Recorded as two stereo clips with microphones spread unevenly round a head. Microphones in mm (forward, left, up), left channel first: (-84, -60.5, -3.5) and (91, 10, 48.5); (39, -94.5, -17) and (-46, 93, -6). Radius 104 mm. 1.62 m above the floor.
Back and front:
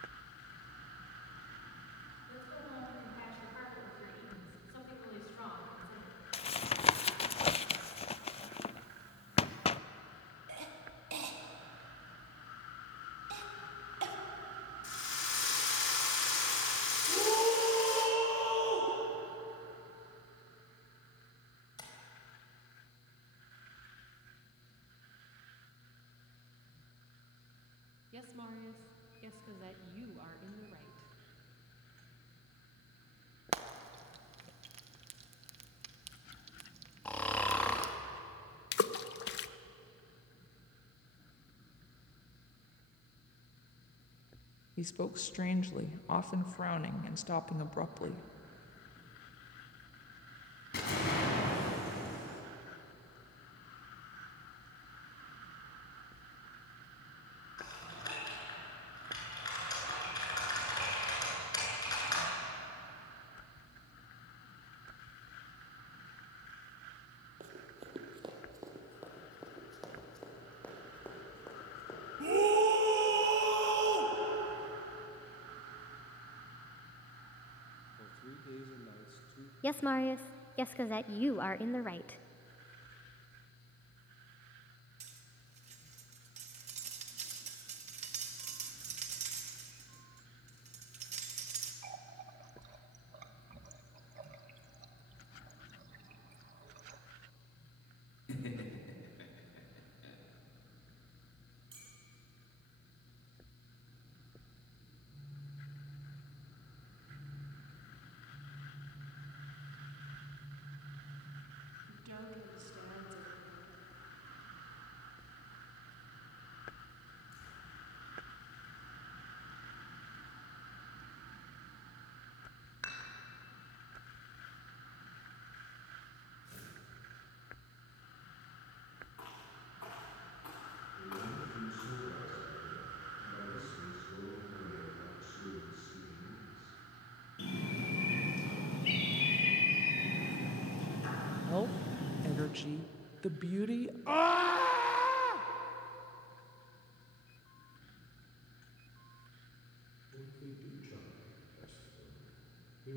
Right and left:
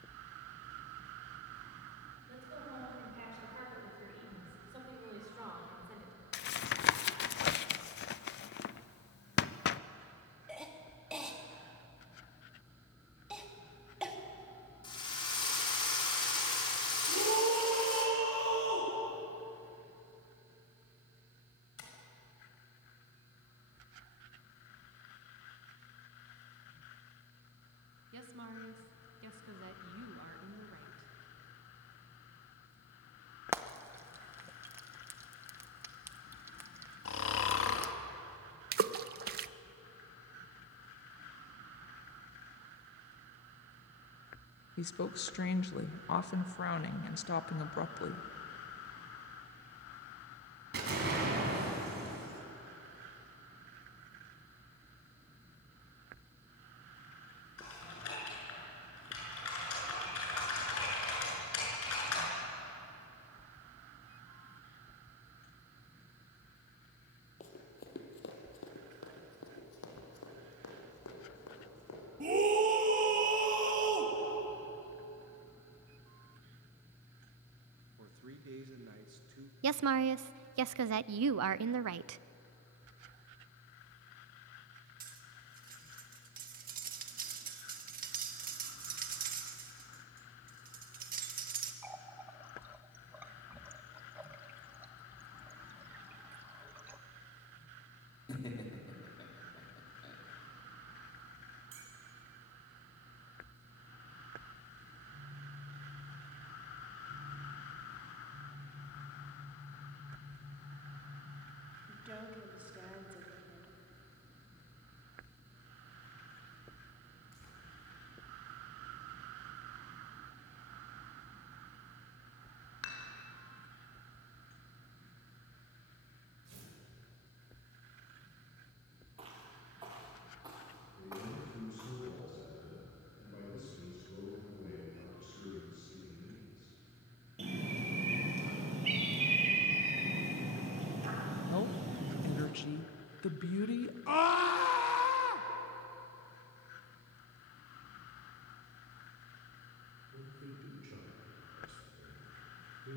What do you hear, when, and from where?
2.3 s a woman speaking: 160° left, 7.5 m; by 6.2 s 160° right, 5 m
6.3 s tapping: 105° right, 0.5 m
10.5 s a cough: 30° left, 3.5 m
14.8 s a drill: 135° right, 5 m
17.1 s a scream: 110° left, 7 m
21.8 s tapping: 85° right, 5 m
28.1 s a woman speaking: 80° left, 1.7 m
33.5 s frying: 40° left, 0.8 m
37.0 s snoring: 65° right, 1.5 m
38.7 s a splash: 160° left, 0.7 m
44.8 s a woman speaking: 100° right, 0.8 m
50.7 s an explosion: 150° left, 5.5 m
57.6 s typing on a keyboard: 85° right, 7 m
67.4 s running footsteps: 15° right, 3.5 m; by 72.0 s 80° right, 7 m
72.2 s a scream: 60° left, 2.5 m
78.0 s a man speaking: 130° left, 1.3 m
79.6 s a woman speaking: 115° left, 0.5 m
85.0 s cutlery clinking: 70° left, 1.7 m
91.8 s a running tap: 40° left, 1.0 m
98.3 s laughter: 135° right, 4 m
101.7 s a clink: 90° left, 8 m
104.9 s a phone buzzing: 90° left, 6 m
111.9 s a woman speaking: 30° left, 3 m
117.3 s tearing paper: 115° right, 9 m
122.8 s dishes clattering: 75° right, 4 m
126.5 s tearing paper: 140° left, 6.5 m
129.2 s footsteps: 175° left, 6.5 m; by 131.9 s 165° right, 9 m
131.0 s a man speaking: 115° right, 7.5 m
137.4 s a bird: 170° left, 5.5 m
141.5 s a woman speaking: 65° right, 0.9 m
144.1 s a scream: 70° right, 1.3 m
150.1 s a man speaking: 145° left, 4.5 m